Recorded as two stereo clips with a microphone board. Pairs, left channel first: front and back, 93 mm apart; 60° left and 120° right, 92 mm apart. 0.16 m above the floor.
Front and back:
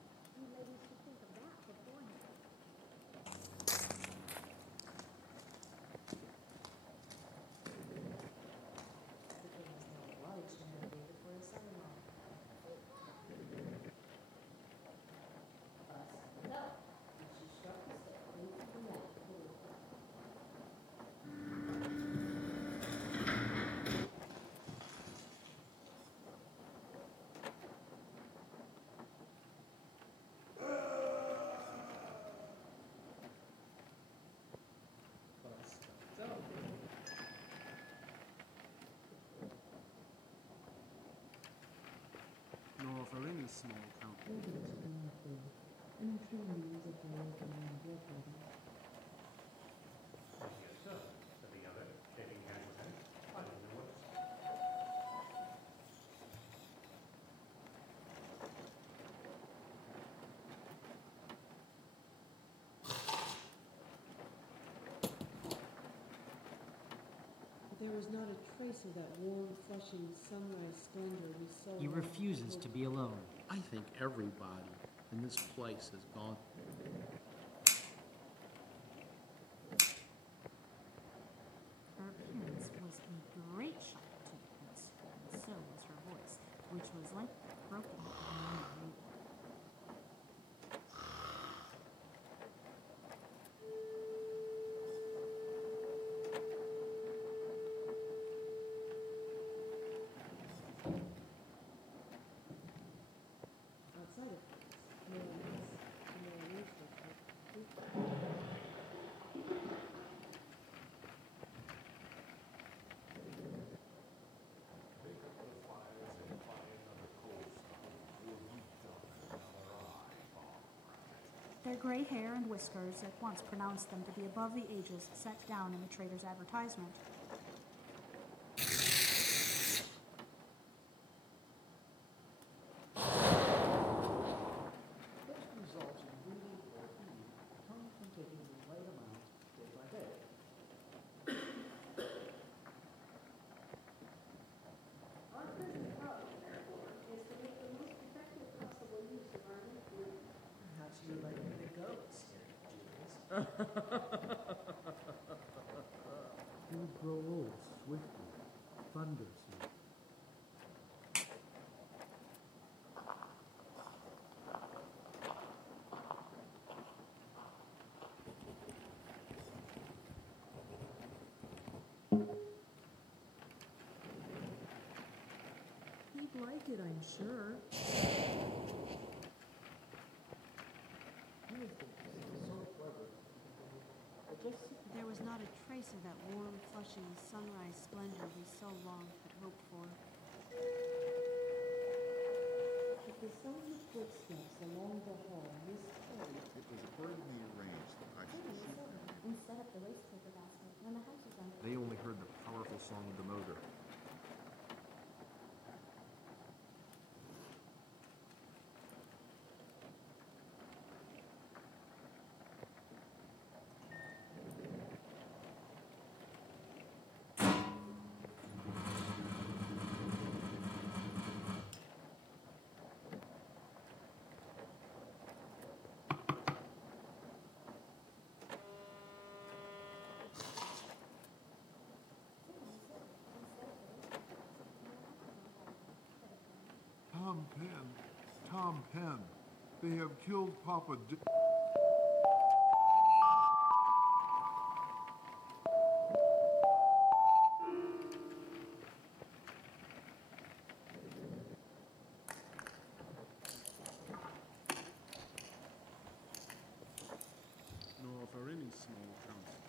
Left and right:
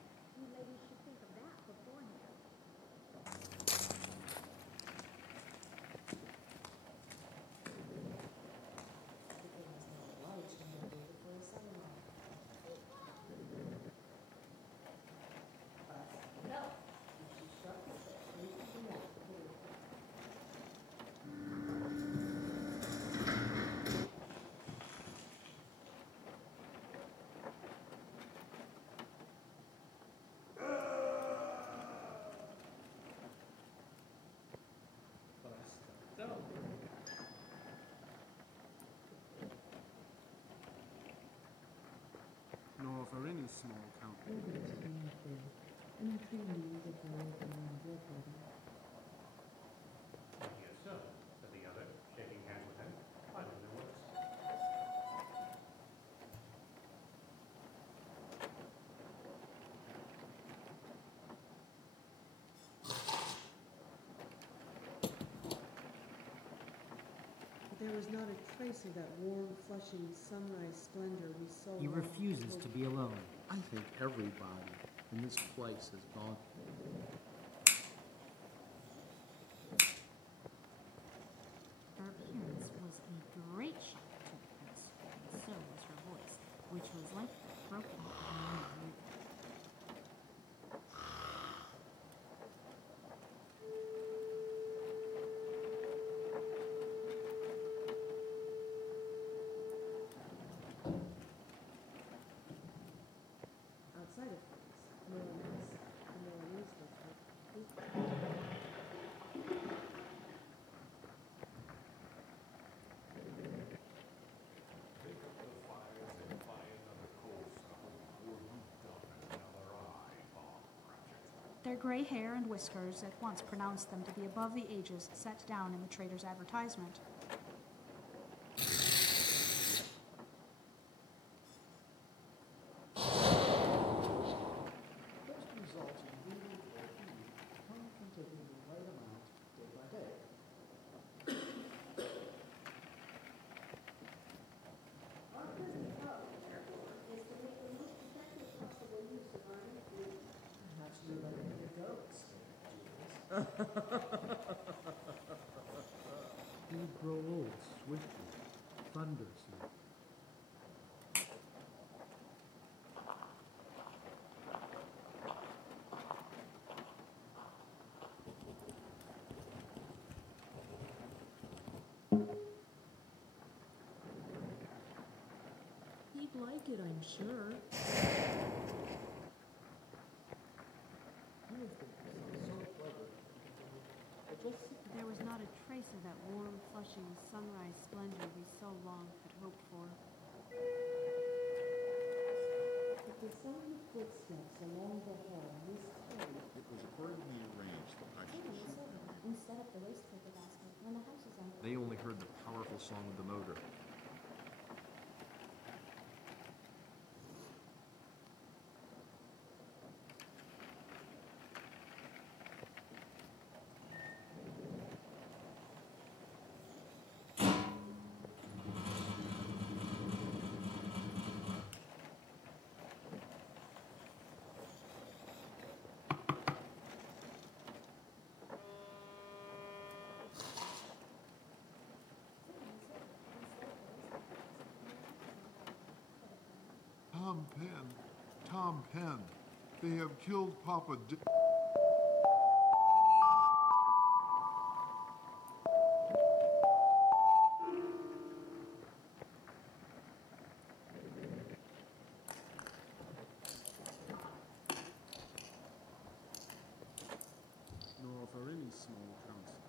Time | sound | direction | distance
0.4 | a woman speaking | 130° left | 1.9 m
3.3 | footsteps | straight ahead | 0.7 m
9.4 | a woman speaking | 80° right | 8 m
12.6 | a child speaking | 130° left | 5 m
15.9 | a man speaking | 45° right | 8 m
21.2 | a sliding door | 75° right | 1.4 m
24.2 | crumpling | 130° left | 8.5 m
30.6 | a shout | 160° left | 7 m
35.4 | a man speaking | 135° left | 3 m
37.1 | a bell | 100° left | 9.5 m
42.8 | a man speaking | 170° right | 1.4 m
44.3 | a woman speaking | 135° left | 3 m
50.4 | a man speaking | 55° right | 9.5 m
54.1 | a violin | 35° left | 5.5 m
56.3 | a pop | 95° right | 2.5 m
62.8 | chewing | 75° right | 7 m
65.0 | a squeak | 90° left | 0.6 m
67.7 | a woman speaking | 10° left | 2.5 m
71.8 | a man speaking | 105° right | 1.3 m
73.5 | a man speaking | 90° right | 1.5 m
75.4 | a clap | 175° right | 1.0 m
82.0 | a woman speaking | 165° right | 1.0 m
88.0 | snoring | 125° left | 8.5 m
93.6 | a flute | 60° right | 8 m
100.2 | a sliding door | 105° left | 4 m
103.9 | a woman speaking | 5° left | 2 m
107.8 | a splash | 145° left | 8.5 m
111.5 | breathing | 65° right | 2.5 m
115.0 | a man speaking | 125° left | 9 m
121.6 | a woman speaking | 165° left | 1.2 m
128.6 | tearing paper | 90° left | 2.5 m
133.0 | a whoosh | 110° right | 2 m
135.1 | a man speaking | 105° left | 7 m
141.3 | a cough | 75° left | 2.5 m
145.3 | a woman speaking | 95° right | 9 m
150.6 | a man speaking | 85° right | 9.5 m
153.3 | laughter | 65° right | 1.9 m
156.7 | a man speaking | 35° right | 1.4 m
161.2 | a clap | 115° right | 1.1 m
163.0 | running footsteps | 50° left | 3 m
168.2 | writing | 75° left | 3.5 m
172.1 | a guitar | 25° left | 2.5 m
176.1 | a woman speaking | 135° right | 1.8 m
177.7 | a whoosh | straight behind | 0.6 m
181.5 | a man speaking | 40° left | 6 m
184.8 | a woman speaking | 80° right | 1.0 m
190.5 | a flute | 50° right | 1.2 m
193.1 | a woman speaking | 90° right | 3.5 m
196.6 | a man speaking | 40° left | 1.9 m
198.3 | a woman speaking | 75° right | 6.5 m
201.6 | a man speaking | 160° left | 1.3 m
207.1 | a zipper | 100° right | 8.5 m
213.7 | a microwave | 90° right | 10 m
217.4 | a rattle | 110° right | 5 m
221.7 | a finger snap | 170° left | 2 m
226.1 | knocking | 140° right | 1.0 m
228.5 | a violin | 120° left | 7.5 m
230.3 | chewing | 80° right | 7.5 m
232.4 | a woman speaking | 105° left | 10 m
237.1 | a man speaking | 175° left | 1.0 m
241.3 | an alarm | 100° left | 1.3 m
247.6 | a piano | 130° right | 1.9 m
252.3 | crushing | 90° left | 3.5 m
258.0 | a man speaking | 80° left | 1.8 m